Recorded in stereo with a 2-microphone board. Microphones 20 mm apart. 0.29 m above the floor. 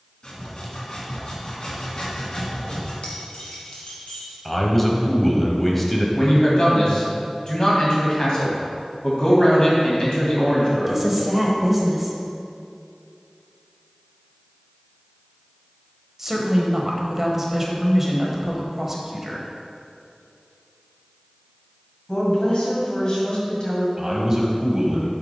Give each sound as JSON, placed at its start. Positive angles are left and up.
{"t": 0.2, "sound": "sawing", "side_deg": 50, "distance_m": 2.5}
{"t": 3.0, "sound": "keys jangling", "side_deg": 65, "distance_m": 2.0}
{"t": 4.5, "sound": "a man speaking", "side_deg": 15, "distance_m": 1.2}
{"t": 6.2, "sound": "a man speaking", "side_deg": 40, "distance_m": 2.5}
{"t": 10.9, "sound": "a woman speaking", "side_deg": -10, "distance_m": 1.0}
{"t": 16.2, "sound": "a woman speaking", "side_deg": -15, "distance_m": 1.2}
{"t": 22.1, "sound": "a woman speaking", "side_deg": 45, "distance_m": 1.9}
{"t": 24.0, "sound": "a man speaking", "side_deg": -25, "distance_m": 1.5}